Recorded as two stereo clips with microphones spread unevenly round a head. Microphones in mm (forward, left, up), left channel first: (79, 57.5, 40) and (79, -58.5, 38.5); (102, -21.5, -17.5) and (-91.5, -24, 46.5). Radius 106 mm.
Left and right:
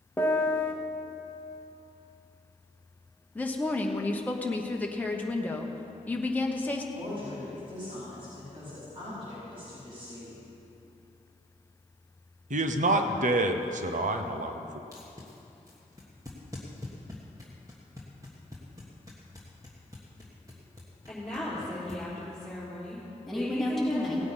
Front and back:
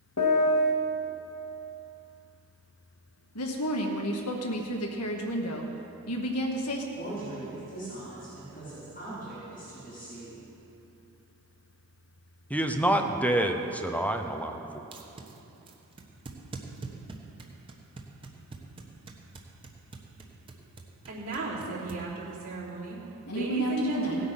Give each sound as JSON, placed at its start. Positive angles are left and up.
{"t": 0.2, "sound": "a piano", "azimuth_deg": 15, "distance_m": 1.3}
{"t": 3.4, "sound": "a woman speaking", "azimuth_deg": 15, "distance_m": 1.1}
{"t": 7.0, "sound": "a woman speaking", "azimuth_deg": -45, "distance_m": 5.0}
{"t": 12.5, "sound": "a man speaking", "azimuth_deg": -85, "distance_m": 0.8}
{"t": 14.9, "sound": "tape being pulled", "azimuth_deg": -160, "distance_m": 1.2}
{"t": 21.1, "sound": "a woman speaking", "azimuth_deg": 175, "distance_m": 3.5}
{"t": 23.3, "sound": "a woman speaking", "azimuth_deg": 0, "distance_m": 2.5}